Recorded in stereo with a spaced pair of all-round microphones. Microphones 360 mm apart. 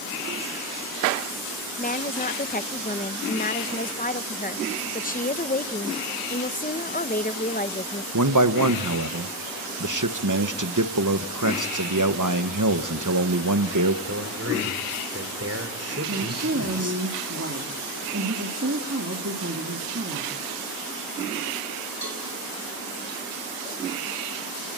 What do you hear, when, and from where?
1.8 s a woman speaking: 25° left (ahead or behind), 0.7 m
8.1 s a man speaking: 55° right (ahead or behind), 1.1 m
14.1 s a man speaking: 40° right (ahead or behind), 3 m
16.1 s a woman speaking: 40° right (ahead or behind), 1.9 m
22.0 s a cowbell: 75° right (ahead or behind), 4.5 m